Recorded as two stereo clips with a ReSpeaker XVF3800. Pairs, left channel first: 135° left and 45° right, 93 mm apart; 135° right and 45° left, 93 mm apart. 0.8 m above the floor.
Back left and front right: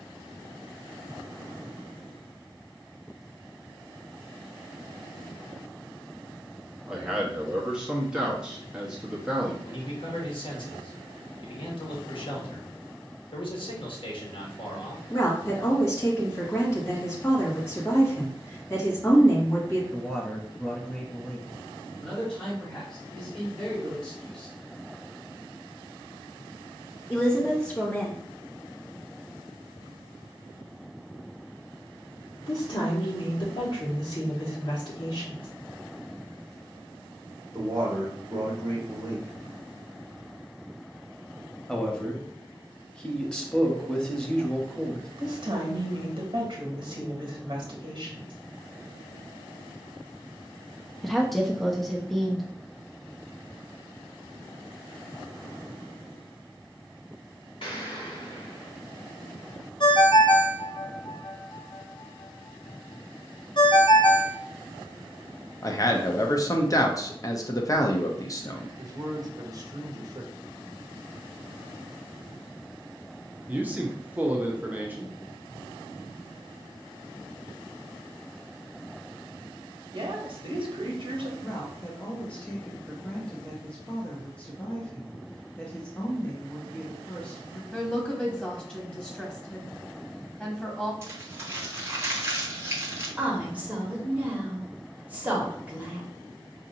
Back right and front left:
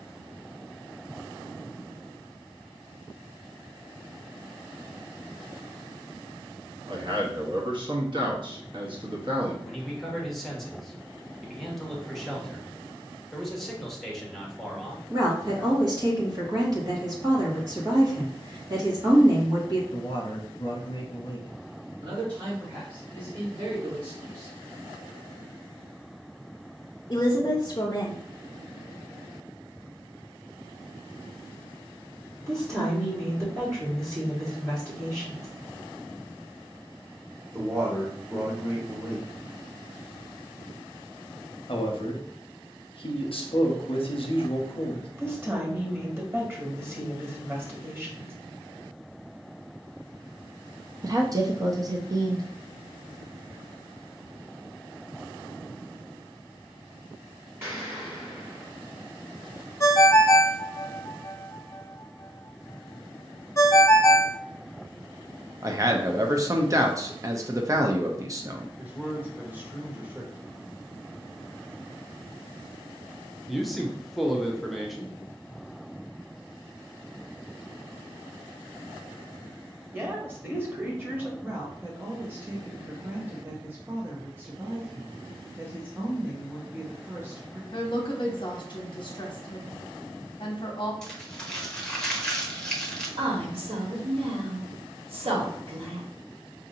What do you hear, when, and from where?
6.9 s a man speaking: 35° left, 1.0 m
9.6 s a man speaking: 140° left, 1.2 m
15.1 s a woman speaking: 80° left, 1.5 m
19.9 s a man speaking: 150° right, 1.4 m
22.0 s a man speaking: 55° left, 2 m
27.1 s a woman speaking: 150° right, 0.7 m
32.5 s a woman speaking: 100° left, 1.7 m
37.5 s a man speaking: 10° right, 1.3 m
41.7 s a man speaking: 145° right, 0.9 m
45.2 s a woman speaking: 20° right, 1.4 m
51.0 s a woman speaking: 45° left, 0.6 m
57.6 s an explosion: 110° left, 1.8 m
59.8 s a ringtone: 170° left, 0.7 m
65.6 s a man speaking: 90° left, 0.6 m
68.8 s a man speaking: 20° right, 1.0 m
73.5 s a man speaking: 45° right, 0.7 m
79.9 s a woman speaking: 20° right, 1.2 m
81.4 s a woman speaking: 75° left, 0.8 m
87.7 s a woman speaking: 145° right, 1.1 m
91.0 s crumpling: 60° right, 0.9 m
93.2 s a woman speaking: 30° left, 1.4 m